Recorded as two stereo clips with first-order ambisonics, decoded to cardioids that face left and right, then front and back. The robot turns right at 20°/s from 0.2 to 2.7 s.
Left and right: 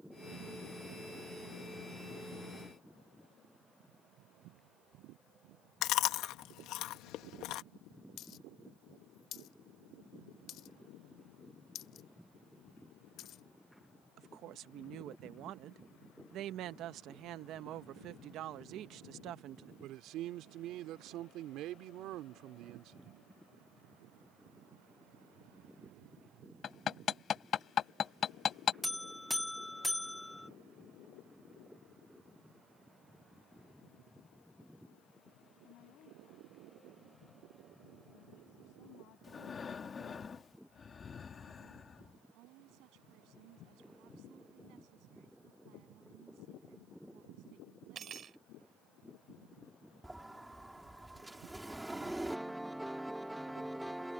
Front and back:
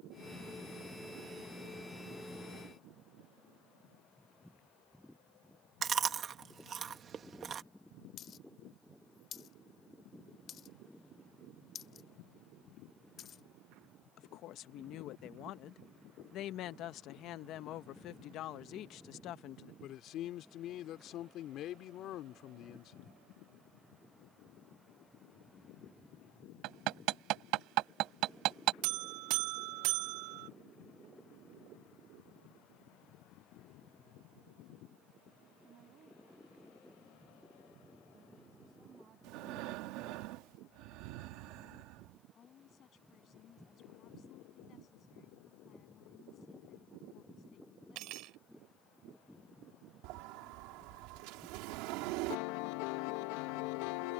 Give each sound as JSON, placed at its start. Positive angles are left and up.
{"t": 5.8, "sound": "chewing", "azimuth_deg": 125}
{"t": 8.2, "sound": "a dropped coin", "azimuth_deg": 55}
{"t": 14.2, "sound": "a woman speaking", "azimuth_deg": -45}
{"t": 19.8, "sound": "a man speaking", "azimuth_deg": -50}
{"t": 26.6, "sound": "hammering", "azimuth_deg": 150}
{"t": 28.8, "sound": "a buzzer", "azimuth_deg": 175}
{"t": 35.6, "sound": "a woman speaking", "azimuth_deg": 125}
{"t": 39.2, "sound": "breathing", "azimuth_deg": 160}
{"t": 42.4, "sound": "a woman speaking", "azimuth_deg": -60}
{"t": 48.0, "sound": "cutlery clinking", "azimuth_deg": -150}
{"t": 50.0, "sound": "a sliding door", "azimuth_deg": -175}
{"t": 52.3, "sound": "a piano", "azimuth_deg": -5}